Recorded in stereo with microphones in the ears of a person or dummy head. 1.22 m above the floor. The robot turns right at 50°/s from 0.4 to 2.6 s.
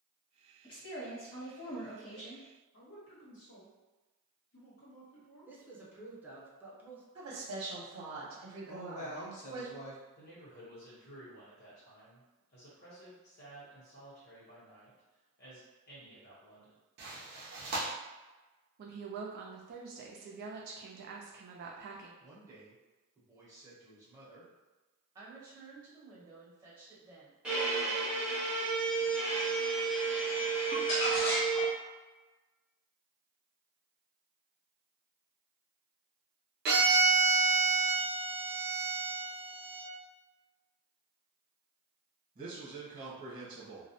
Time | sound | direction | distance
0.6 | a woman speaking | 25° left | 1.4 m
2.7 | a man speaking | 80° left | 1.1 m
5.5 | a man speaking | 15° right (ahead or behind) | 0.6 m
7.2 | a woman speaking | 80° right | 0.8 m
8.7 | a man speaking | 35° left (ahead or behind) | 0.9 m
10.2 | a man speaking | 55° left (ahead or behind) | 1.1 m
17.0 | tearing paper | 50° right (ahead or behind) | 0.6 m
18.8 | a woman speaking | 50° right (ahead or behind) | 0.5 m
22.2 | a man speaking | 15° right (ahead or behind) | 0.9 m
25.1 | a woman speaking | 15° right (ahead or behind) | 0.9 m
27.4 | a violin | centre (ahead or behind) | 1.2 m
30.7 | crumpling | 50° left (ahead or behind) | 0.8 m
36.6 | a violin | 50° right (ahead or behind) | 0.5 m
42.4 | a man speaking | 45° right (ahead or behind) | 1.0 m